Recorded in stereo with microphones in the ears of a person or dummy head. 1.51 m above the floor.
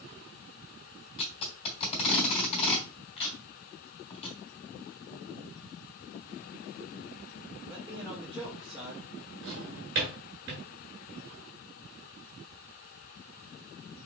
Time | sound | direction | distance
1.2 | tape being pulled | 30° left (ahead or behind) | 2.5 m
7.7 | a man speaking | 10° right (ahead or behind) | 1.3 m
9.4 | a drawer | 45° right (ahead or behind) | 1.8 m